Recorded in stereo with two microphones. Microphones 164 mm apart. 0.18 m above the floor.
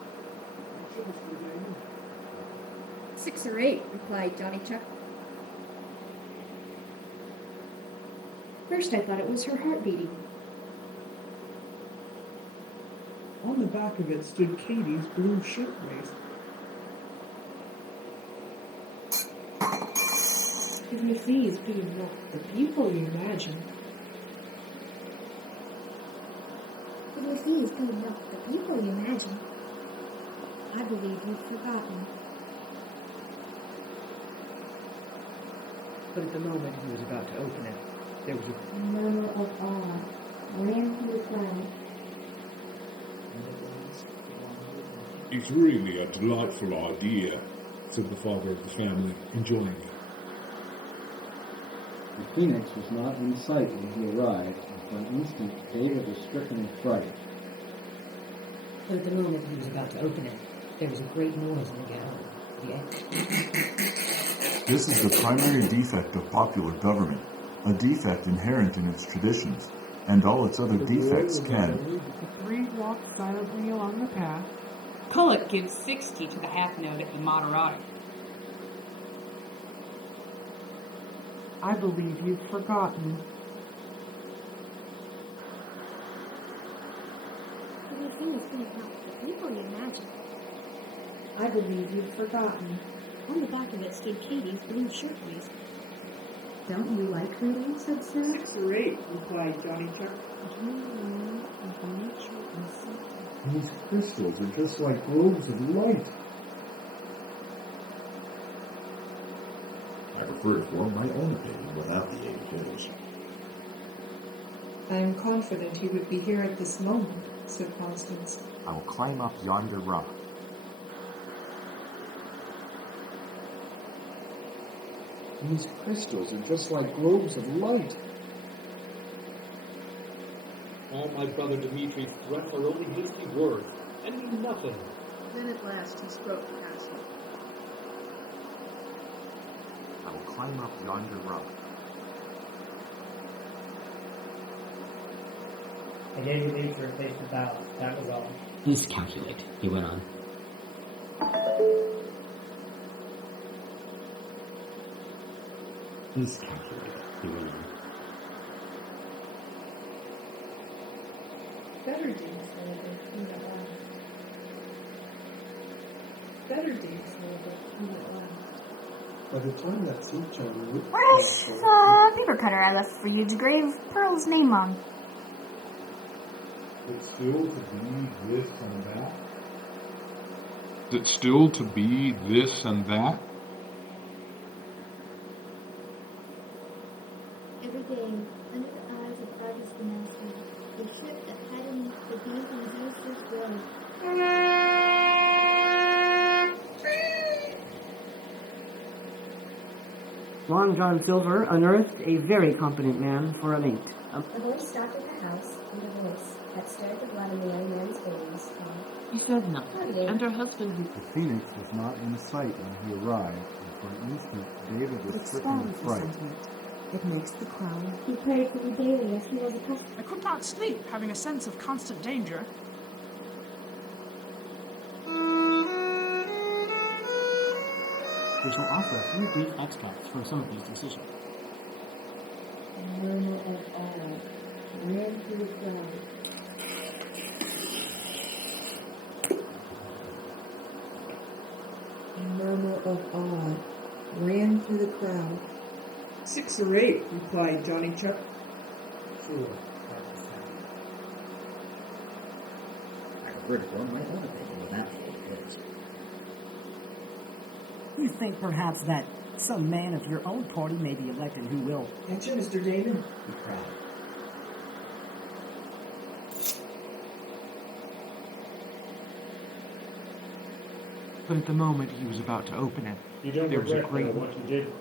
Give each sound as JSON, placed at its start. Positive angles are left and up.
{"t": 0.7, "sound": "a man speaking", "side_deg": 65, "distance_m": 4.5}
{"t": 3.2, "sound": "a woman speaking", "side_deg": -60, "distance_m": 2.5}
{"t": 8.7, "sound": "a woman speaking", "side_deg": 60, "distance_m": 3.5}
{"t": 13.4, "sound": "a woman speaking", "side_deg": 75, "distance_m": 4.0}
{"t": 19.1, "sound": "a clunk", "side_deg": -20, "distance_m": 0.6}
{"t": 20.9, "sound": "a woman speaking", "side_deg": 40, "distance_m": 4.0}
{"t": 27.2, "sound": "a woman speaking", "side_deg": 60, "distance_m": 3.0}
{"t": 30.7, "sound": "a woman speaking", "side_deg": -55, "distance_m": 2.0}
{"t": 36.1, "sound": "a woman speaking", "side_deg": 10, "distance_m": 3.0}
{"t": 38.7, "sound": "a woman speaking", "side_deg": 65, "distance_m": 5.0}
{"t": 43.3, "sound": "a man speaking", "side_deg": 50, "distance_m": 5.0}
{"t": 45.3, "sound": "a man speaking", "side_deg": 55, "distance_m": 2.5}
{"t": 52.2, "sound": "a man speaking", "side_deg": 35, "distance_m": 2.5}
{"t": 58.9, "sound": "a woman speaking", "side_deg": 75, "distance_m": 4.5}
{"t": 62.9, "sound": "tearing paper", "side_deg": 75, "distance_m": 8.5}
{"t": 64.7, "sound": "a man speaking", "side_deg": -20, "distance_m": 1.6}
{"t": 70.8, "sound": "a man speaking", "side_deg": 35, "distance_m": 3.0}
{"t": 72.2, "sound": "a woman speaking", "side_deg": -10, "distance_m": 1.5}
{"t": 75.1, "sound": "a woman speaking", "side_deg": 40, "distance_m": 1.5}
{"t": 81.6, "sound": "a woman speaking", "side_deg": 10, "distance_m": 1.5}
{"t": 87.9, "sound": "a woman speaking", "side_deg": -10, "distance_m": 2.5}
{"t": 91.4, "sound": "a woman speaking", "side_deg": 70, "distance_m": 8.0}
{"t": 93.3, "sound": "a woman speaking", "side_deg": 40, "distance_m": 1.9}
{"t": 96.7, "sound": "a woman speaking", "side_deg": 20, "distance_m": 2.0}
{"t": 98.2, "sound": "a woman speaking", "side_deg": 55, "distance_m": 3.0}
{"t": 100.4, "sound": "a woman speaking", "side_deg": -40, "distance_m": 4.5}
{"t": 103.4, "sound": "a man speaking", "side_deg": 60, "distance_m": 3.0}
{"t": 110.1, "sound": "a man speaking", "side_deg": 50, "distance_m": 2.5}
{"t": 114.9, "sound": "a woman speaking", "side_deg": 75, "distance_m": 5.5}
{"t": 118.7, "sound": "a man speaking", "side_deg": -25, "distance_m": 1.1}
{"t": 125.4, "sound": "a man speaking", "side_deg": -30, "distance_m": 4.0}
{"t": 130.9, "sound": "a man speaking", "side_deg": -45, "distance_m": 3.0}
{"t": 135.3, "sound": "a woman speaking", "side_deg": -20, "distance_m": 2.0}
{"t": 140.1, "sound": "a man speaking", "side_deg": -25, "distance_m": 2.0}
{"t": 146.2, "sound": "a man speaking", "side_deg": 60, "distance_m": 4.5}
{"t": 148.7, "sound": "a man speaking", "side_deg": -35, "distance_m": 1.2}
{"t": 151.2, "sound": "a ringtone", "side_deg": -20, "distance_m": 1.2}
{"t": 156.2, "sound": "a man speaking", "side_deg": 50, "distance_m": 1.6}
{"t": 161.9, "sound": "a woman speaking", "side_deg": 65, "distance_m": 7.5}
{"t": 166.5, "sound": "a woman speaking", "side_deg": 65, "distance_m": 6.5}
{"t": 169.3, "sound": "a man speaking", "side_deg": 55, "distance_m": 6.5}
{"t": 170.9, "sound": "a woman speaking", "side_deg": 15, "distance_m": 1.0}
{"t": 176.9, "sound": "a man speaking", "side_deg": 65, "distance_m": 4.5}
{"t": 180.9, "sound": "a man speaking", "side_deg": 5, "distance_m": 1.3}
{"t": 187.6, "sound": "a woman speaking", "side_deg": 50, "distance_m": 3.0}
{"t": 194.0, "sound": "a trumpet", "side_deg": 65, "distance_m": 5.5}
{"t": 196.6, "sound": "a cat meowing", "side_deg": 90, "distance_m": 8.0}
{"t": 200.5, "sound": "a man speaking", "side_deg": -10, "distance_m": 1.3}
{"t": 204.3, "sound": "a woman speaking", "side_deg": 80, "distance_m": 10.0}
{"t": 209.1, "sound": "a woman speaking", "side_deg": 10, "distance_m": 1.7}
{"t": 210.9, "sound": "a man speaking", "side_deg": -20, "distance_m": 1.0}
{"t": 215.1, "sound": "a woman speaking", "side_deg": -20, "distance_m": 1.6}
{"t": 218.1, "sound": "a woman speaking", "side_deg": 40, "distance_m": 2.5}
{"t": 220.0, "sound": "a woman speaking", "side_deg": 0, "distance_m": 1.1}
{"t": 225.1, "sound": "a violin", "side_deg": 20, "distance_m": 2.0}
{"t": 228.4, "sound": "a man speaking", "side_deg": 35, "distance_m": 1.4}
{"t": 232.8, "sound": "a woman speaking", "side_deg": 70, "distance_m": 8.5}
{"t": 236.2, "sound": "tearing paper", "side_deg": -50, "distance_m": 3.0}
{"t": 242.2, "sound": "a woman speaking", "side_deg": -60, "distance_m": 3.0}
{"t": 246.3, "sound": "a woman speaking", "side_deg": 50, "distance_m": 3.5}
{"t": 249.2, "sound": "a man speaking", "side_deg": 60, "distance_m": 4.5}
{"t": 253.2, "sound": "a man speaking", "side_deg": -55, "distance_m": 2.5}
{"t": 258.0, "sound": "a man speaking", "side_deg": -10, "distance_m": 1.0}
{"t": 262.1, "sound": "a man speaking", "side_deg": 75, "distance_m": 9.0}
{"t": 266.3, "sound": "keys jangling", "side_deg": -5, "distance_m": 3.5}
{"t": 271.3, "sound": "a woman speaking", "side_deg": 5, "distance_m": 1.0}
{"t": 273.2, "sound": "a man speaking", "side_deg": 45, "distance_m": 4.0}